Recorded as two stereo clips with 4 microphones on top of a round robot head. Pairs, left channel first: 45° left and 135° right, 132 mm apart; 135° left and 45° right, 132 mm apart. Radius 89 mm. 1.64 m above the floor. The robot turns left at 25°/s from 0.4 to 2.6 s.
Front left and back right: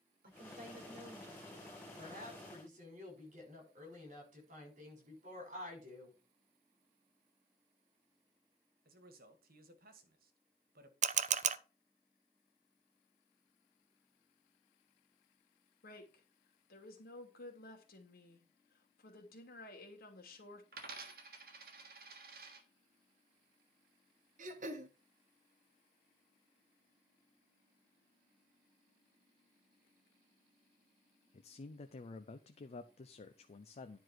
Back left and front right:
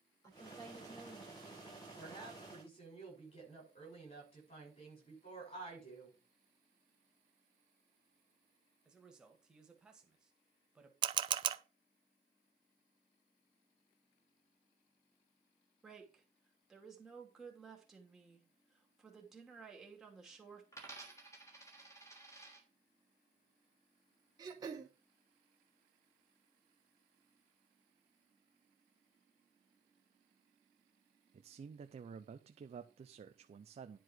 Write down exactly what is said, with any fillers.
I've been playing with Moon. Perhaps pretty soon you'll be getting up early enough to find things before I do. As a result, he is a pessimist, but a... Rake, there is no good left in me, for the dinner I ate on the shore... It seemed that they were about to give up the search when suddenly...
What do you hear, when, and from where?
0.2 s a woman speaking: 155° right, 6 m; by 1.6 s 175° left, 6 m
2.0 s a woman speaking: 160° right, 6.5 m; by 6.2 s 175° right, 6.5 m
8.8 s a man speaking: 130° right, 1.8 m
11.0 s a camera shutter: 100° right, 0.6 m
15.8 s a woman speaking: 45° left, 3 m
20.7 s a dropped coin: 155° right, 1.5 m
24.4 s throat clearing: 110° right, 1.2 m
31.3 s a man speaking: straight ahead, 0.7 m